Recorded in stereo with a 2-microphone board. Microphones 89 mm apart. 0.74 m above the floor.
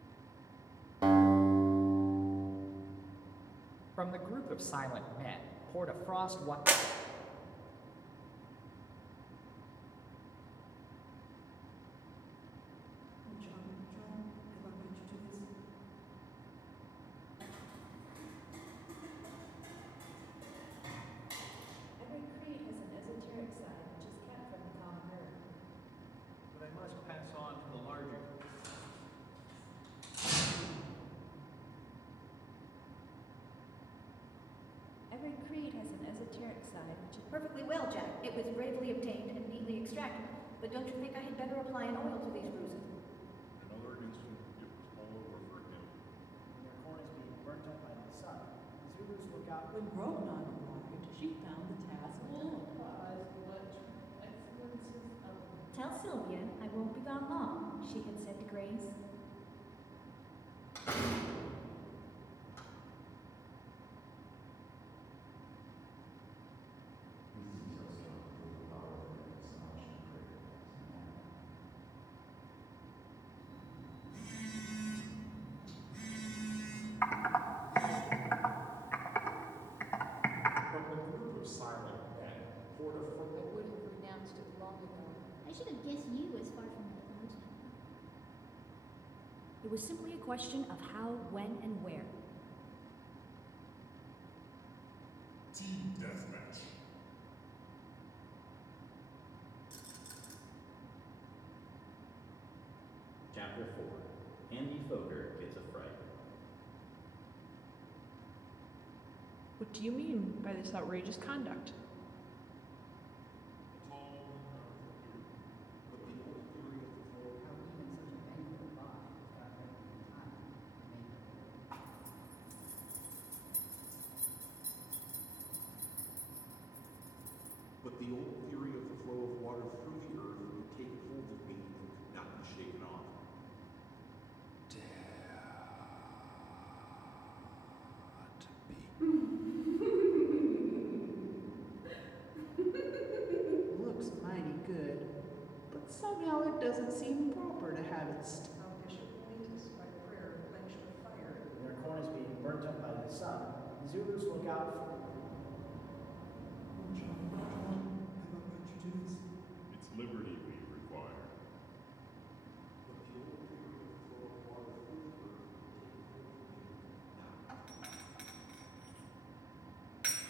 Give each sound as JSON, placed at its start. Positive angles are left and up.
{"t": 1.0, "sound": "a guitar", "side_deg": -55, "distance_m": 1.1}
{"t": 4.0, "sound": "a man speaking", "side_deg": 15, "distance_m": 0.6}
{"t": 6.7, "sound": "a clap", "side_deg": -20, "distance_m": 0.7}
{"t": 13.2, "sound": "a man speaking", "side_deg": -25, "distance_m": 3.5}
{"t": 17.4, "sound": "footsteps", "side_deg": -65, "distance_m": 1.5}
{"t": 22.0, "sound": "a woman speaking", "side_deg": -65, "distance_m": 2.0}
{"t": 26.5, "sound": "a man speaking", "side_deg": 25, "distance_m": 1.2}
{"t": 28.4, "sound": "tearing paper", "side_deg": -45, "distance_m": 3.5}
{"t": 35.1, "sound": "a woman speaking", "side_deg": 60, "distance_m": 0.9}
{"t": 37.3, "sound": "a woman speaking", "side_deg": 15, "distance_m": 1.4}
{"t": 43.6, "sound": "a man speaking", "side_deg": 55, "distance_m": 0.9}
{"t": 46.5, "sound": "a man speaking", "side_deg": 35, "distance_m": 1.2}
{"t": 49.7, "sound": "a woman speaking", "side_deg": -35, "distance_m": 1.2}
{"t": 52.0, "sound": "a woman speaking", "side_deg": -70, "distance_m": 4.0}
{"t": 55.7, "sound": "a woman speaking", "side_deg": 15, "distance_m": 1.1}
{"t": 60.8, "sound": "a door slam", "side_deg": 25, "distance_m": 3.0}
{"t": 67.3, "sound": "a man speaking", "side_deg": -25, "distance_m": 3.0}
{"t": 73.4, "sound": "a phone buzzing", "side_deg": 10, "distance_m": 3.0}
{"t": 77.0, "sound": "typing on a keyboard", "side_deg": 25, "distance_m": 0.7}
{"t": 80.7, "sound": "a man speaking", "side_deg": -75, "distance_m": 2.5}
{"t": 83.3, "sound": "a woman speaking", "side_deg": -50, "distance_m": 1.3}
{"t": 85.4, "sound": "a woman speaking", "side_deg": 30, "distance_m": 0.6}
{"t": 89.6, "sound": "a woman speaking", "side_deg": -15, "distance_m": 0.5}
{"t": 95.5, "sound": "a man speaking", "side_deg": 40, "distance_m": 2.5}
{"t": 99.7, "sound": "a rattle", "side_deg": 65, "distance_m": 1.7}
{"t": 103.3, "sound": "a man speaking", "side_deg": 40, "distance_m": 1.2}
{"t": 109.6, "sound": "a woman speaking", "side_deg": -15, "distance_m": 0.5}
{"t": 113.7, "sound": "a man speaking", "side_deg": -20, "distance_m": 3.0}
{"t": 115.9, "sound": "a man speaking", "side_deg": 55, "distance_m": 1.6}
{"t": 117.4, "sound": "a man speaking", "side_deg": 40, "distance_m": 3.0}
{"t": 121.7, "sound": "a zipper", "side_deg": -30, "distance_m": 1.0}
{"t": 127.8, "sound": "a man speaking", "side_deg": 35, "distance_m": 1.3}
{"t": 134.7, "sound": "whispering", "side_deg": 0, "distance_m": 0.9}
{"t": 139.0, "sound": "laughter", "side_deg": -65, "distance_m": 2.5}
{"t": 143.7, "sound": "a woman speaking", "side_deg": 5, "distance_m": 0.9}
{"t": 148.6, "sound": "a woman speaking", "side_deg": -15, "distance_m": 3.5}
{"t": 151.5, "sound": "a man speaking", "side_deg": -55, "distance_m": 3.0}
{"t": 154.9, "sound": "running footsteps", "side_deg": -75, "distance_m": 3.5}
{"t": 156.8, "sound": "a man speaking", "side_deg": -50, "distance_m": 4.0}
{"t": 159.7, "sound": "a man speaking", "side_deg": 30, "distance_m": 1.1}
{"t": 162.8, "sound": "a man speaking", "side_deg": -60, "distance_m": 4.0}
{"t": 167.5, "sound": "a doorbell", "side_deg": -15, "distance_m": 1.5}